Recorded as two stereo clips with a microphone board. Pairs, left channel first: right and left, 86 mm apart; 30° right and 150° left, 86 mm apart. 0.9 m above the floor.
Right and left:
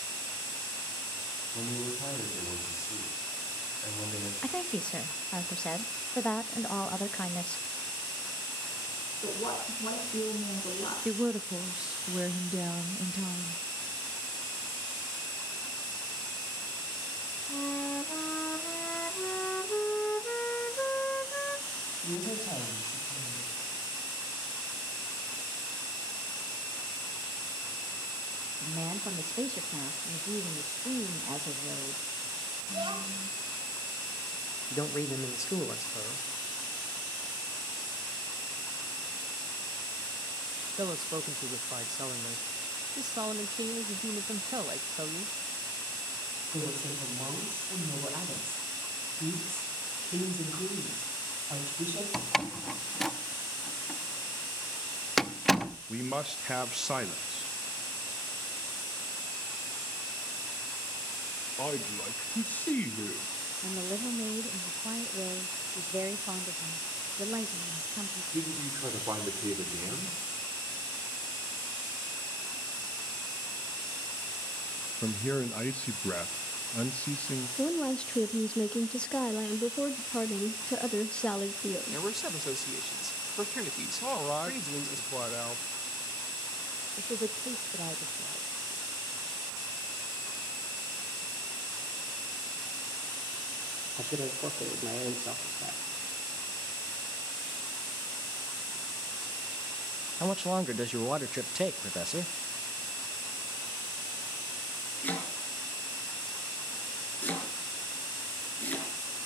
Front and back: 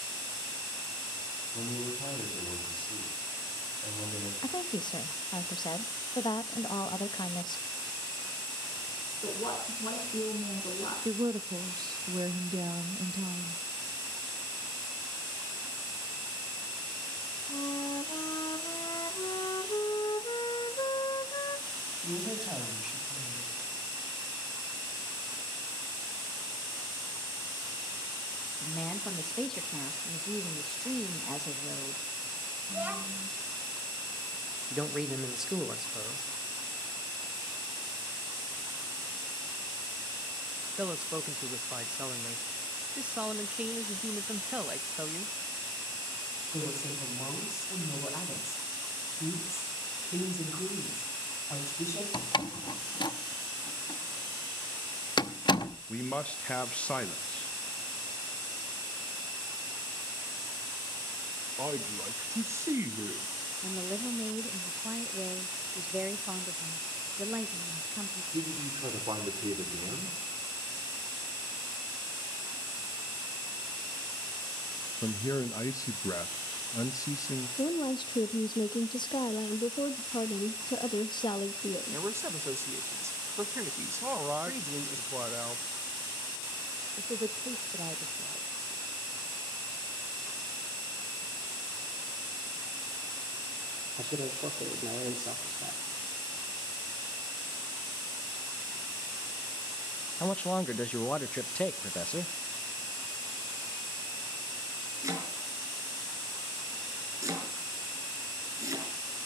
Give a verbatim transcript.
When you were tired, they went to sleep. And when they had... I thank you, sir, Arthur said, for that and all other kindness. But what? What if the old man go up? The waterfalls wear him down in time. You were tired, she told me. The man from the spaceship mask was using the stream as a road. You don't read them in school, I suppose. Philip spoken to replied sullenly. This Solomon scene is a demon from hell, I tell you. They will take from monks and noble abbots, dukes, kings and queens, archbishops. We must have silence. I'd like to see him. And the little maid, in her quiet way, was very fond of him, delighting in his company. Didn't you try to find the cave again? From here an icy breath, unceasing. One wise trip he was making to Skyline before departing to other salad fields. There were sub-associations, fraternities. All right. Reason is brought out. This is a case that I dislike. I should have forfeited my own self-respect. How much longer does your water trip take, Professor?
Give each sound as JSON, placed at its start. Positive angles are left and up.
{"t": 1.5, "sound": "a man speaking", "azimuth_deg": -35, "distance_m": 6.0}
{"t": 4.4, "sound": "a woman speaking", "azimuth_deg": -15, "distance_m": 0.9}
{"t": 9.2, "sound": "a woman speaking", "azimuth_deg": -60, "distance_m": 9.0}
{"t": 11.1, "sound": "a woman speaking", "azimuth_deg": 165, "distance_m": 0.8}
{"t": 17.5, "sound": "a flute", "azimuth_deg": -15, "distance_m": 0.7}
{"t": 22.0, "sound": "a woman speaking", "azimuth_deg": -130, "distance_m": 5.0}
{"t": 28.6, "sound": "a woman speaking", "azimuth_deg": 55, "distance_m": 1.2}
{"t": 32.7, "sound": "a child speaking", "azimuth_deg": 80, "distance_m": 3.5}
{"t": 34.7, "sound": "a man speaking", "azimuth_deg": -125, "distance_m": 1.4}
{"t": 40.8, "sound": "a man speaking", "azimuth_deg": 75, "distance_m": 0.7}
{"t": 46.5, "sound": "a woman speaking", "azimuth_deg": 25, "distance_m": 6.5}
{"t": 52.1, "sound": "a door slam", "azimuth_deg": 0, "distance_m": 0.9}
{"t": 55.9, "sound": "a man speaking", "azimuth_deg": 15, "distance_m": 0.7}
{"t": 61.6, "sound": "a man speaking", "azimuth_deg": -155, "distance_m": 1.1}
{"t": 63.6, "sound": "a woman speaking", "azimuth_deg": 90, "distance_m": 0.9}
{"t": 68.3, "sound": "a man speaking", "azimuth_deg": 145, "distance_m": 2.5}
{"t": 75.0, "sound": "a man speaking", "azimuth_deg": -25, "distance_m": 0.8}
{"t": 77.6, "sound": "a woman speaking", "azimuth_deg": -15, "distance_m": 0.9}
{"t": 81.9, "sound": "a man speaking", "azimuth_deg": 175, "distance_m": 1.1}
{"t": 84.0, "sound": "a man speaking", "azimuth_deg": -165, "distance_m": 0.6}
{"t": 87.0, "sound": "a woman speaking", "azimuth_deg": 125, "distance_m": 0.8}
{"t": 94.0, "sound": "a man speaking", "azimuth_deg": 150, "distance_m": 1.7}
{"t": 100.2, "sound": "a man speaking", "azimuth_deg": 15, "distance_m": 0.5}
{"t": 105.0, "sound": "chopping", "azimuth_deg": -160, "distance_m": 5.5}